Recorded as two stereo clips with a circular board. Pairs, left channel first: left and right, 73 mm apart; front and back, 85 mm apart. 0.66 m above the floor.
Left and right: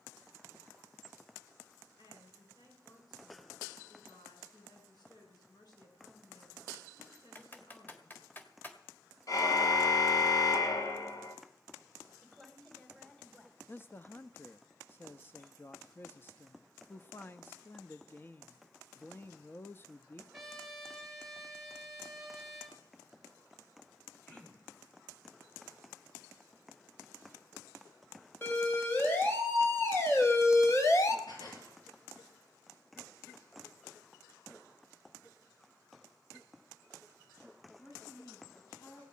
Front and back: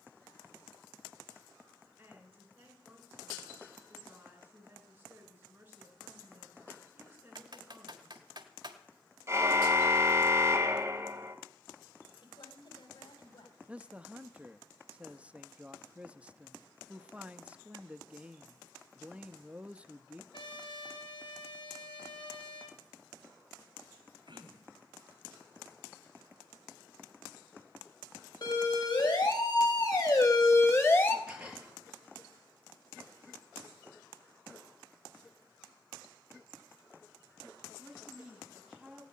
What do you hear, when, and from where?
2.0 s a woman speaking: 110° left, 7.5 m
7.3 s typing on a keyboard: 155° left, 1.6 m
9.3 s a car horn: 125° left, 2 m
12.2 s a woman speaking: 5° left, 3.5 m
13.7 s a man speaking: 120° left, 0.6 m
20.3 s a trumpet: straight ahead, 2.5 m
24.3 s throat clearing: 160° left, 2.5 m
28.4 s a siren: 35° left, 4.5 m; by 31.2 s 65° left, 1.5 m
31.3 s dishes clattering: 100° left, 8 m
37.8 s a woman speaking: 95° left, 6.5 m